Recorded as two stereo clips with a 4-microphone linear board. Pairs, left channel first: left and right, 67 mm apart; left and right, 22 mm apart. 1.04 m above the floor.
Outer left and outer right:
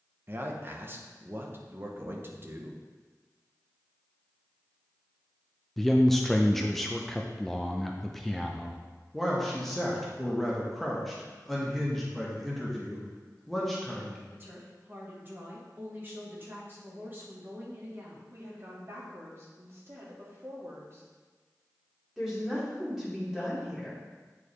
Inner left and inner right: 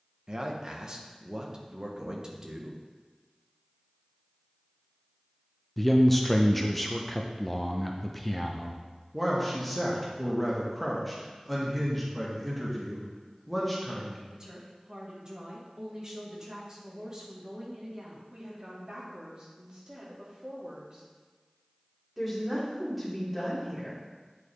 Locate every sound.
0.3 s a man speaking: 35° right (ahead or behind), 0.9 m
5.8 s a man speaking: 5° left (ahead or behind), 0.5 m
9.1 s a man speaking: 5° left (ahead or behind), 1.2 m
14.3 s a woman speaking: 35° right (ahead or behind), 1.8 m
18.3 s a woman speaking: 45° right (ahead or behind), 2 m
22.2 s a woman speaking: 10° right (ahead or behind), 2.5 m